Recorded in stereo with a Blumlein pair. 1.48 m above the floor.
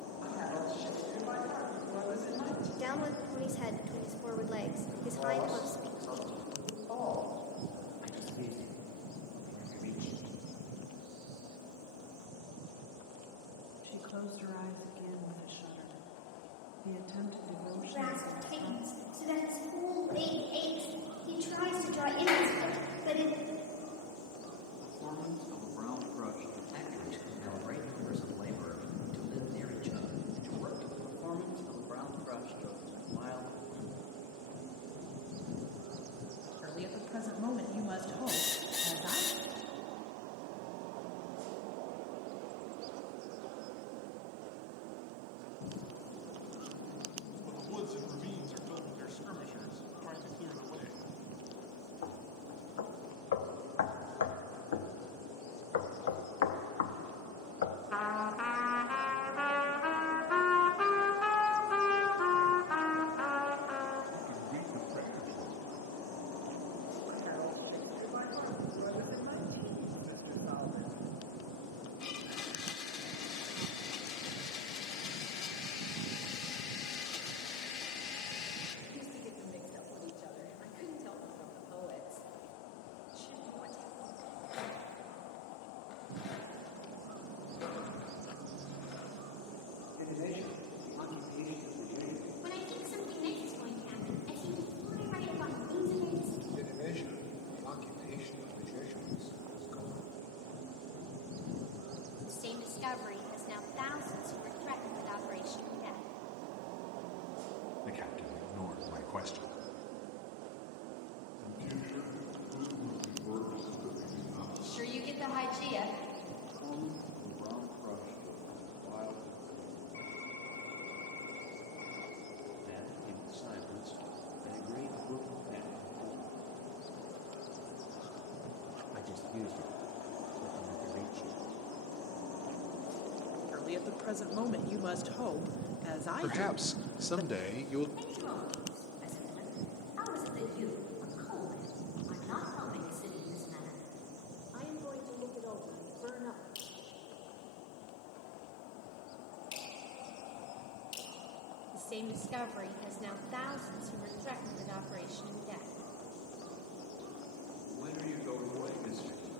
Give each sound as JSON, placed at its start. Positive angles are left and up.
{"t": 0.2, "sound": "a woman speaking", "azimuth_deg": 45, "distance_m": 4.0}
{"t": 2.8, "sound": "a woman speaking", "azimuth_deg": 25, "distance_m": 1.0}
{"t": 4.9, "sound": "a man speaking", "azimuth_deg": 50, "distance_m": 4.0}
{"t": 8.0, "sound": "a man speaking", "azimuth_deg": 60, "distance_m": 1.5}
{"t": 13.8, "sound": "a woman speaking", "azimuth_deg": 60, "distance_m": 0.8}
{"t": 17.7, "sound": "a woman speaking", "azimuth_deg": 60, "distance_m": 4.0}
{"t": 22.3, "sound": "a clap", "azimuth_deg": 35, "distance_m": 2.0}
{"t": 24.7, "sound": "a man speaking", "azimuth_deg": 30, "distance_m": 2.0}
{"t": 26.7, "sound": "a man speaking", "azimuth_deg": 40, "distance_m": 3.5}
{"t": 30.9, "sound": "a man speaking", "azimuth_deg": 40, "distance_m": 1.9}
{"t": 36.6, "sound": "a woman speaking", "azimuth_deg": 5, "distance_m": 0.9}
{"t": 38.3, "sound": "a drill", "azimuth_deg": 20, "distance_m": 1.5}
{"t": 47.5, "sound": "a man speaking", "azimuth_deg": 20, "distance_m": 1.3}
{"t": 52.0, "sound": "knocking", "azimuth_deg": 60, "distance_m": 0.6}
{"t": 57.9, "sound": "a trumpet", "azimuth_deg": 10, "distance_m": 1.2}
{"t": 64.1, "sound": "a man speaking", "azimuth_deg": -50, "distance_m": 0.5}
{"t": 67.1, "sound": "a woman speaking", "azimuth_deg": -70, "distance_m": 0.5}
{"t": 72.0, "sound": "a blender", "azimuth_deg": 40, "distance_m": 1.2}
{"t": 78.8, "sound": "a woman speaking", "azimuth_deg": 40, "distance_m": 1.4}
{"t": 84.2, "sound": "a rattle", "azimuth_deg": 30, "distance_m": 3.5}
{"t": 90.0, "sound": "a man speaking", "azimuth_deg": 55, "distance_m": 1.1}
{"t": 92.4, "sound": "a woman speaking", "azimuth_deg": 55, "distance_m": 4.5}
{"t": 96.5, "sound": "a man speaking", "azimuth_deg": 35, "distance_m": 1.8}
{"t": 102.3, "sound": "a woman speaking", "azimuth_deg": 40, "distance_m": 0.9}
{"t": 107.8, "sound": "a man speaking", "azimuth_deg": 20, "distance_m": 1.3}
{"t": 111.4, "sound": "a man speaking", "azimuth_deg": 60, "distance_m": 3.0}
{"t": 114.5, "sound": "a woman speaking", "azimuth_deg": 45, "distance_m": 3.0}
{"t": 116.3, "sound": "a man speaking", "azimuth_deg": 45, "distance_m": 0.9}
{"t": 119.9, "sound": "typing on a keyboard", "azimuth_deg": 65, "distance_m": 1.0}
{"t": 122.6, "sound": "a man speaking", "azimuth_deg": 45, "distance_m": 0.8}
{"t": 128.9, "sound": "a man speaking", "azimuth_deg": 5, "distance_m": 0.5}
{"t": 133.5, "sound": "a woman speaking", "azimuth_deg": 30, "distance_m": 0.6}
{"t": 136.2, "sound": "a man speaking", "azimuth_deg": 10, "distance_m": 0.5}
{"t": 138.0, "sound": "a woman speaking", "azimuth_deg": 40, "distance_m": 4.0}
{"t": 144.5, "sound": "a woman speaking", "azimuth_deg": 25, "distance_m": 1.0}
{"t": 146.6, "sound": "dripping", "azimuth_deg": 60, "distance_m": 2.5}
{"t": 151.7, "sound": "a woman speaking", "azimuth_deg": 0, "distance_m": 0.8}
{"t": 157.6, "sound": "a man speaking", "azimuth_deg": 55, "distance_m": 3.5}